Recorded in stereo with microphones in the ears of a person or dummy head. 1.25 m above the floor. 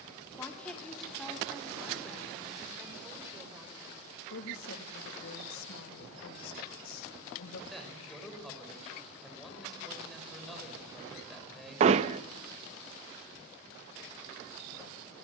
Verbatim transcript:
Why can't you tell her Ruby said it was a very smart coincidence. But then, what recovered from one misfortune after another that day.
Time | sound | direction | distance
0.4 | a woman speaking | 10° left (ahead or behind) | 3 m
4.3 | a woman speaking | 80° left | 2 m
7.7 | a man speaking | centre (ahead or behind) | 6 m
11.8 | hammering | 30° right (ahead or behind) | 0.6 m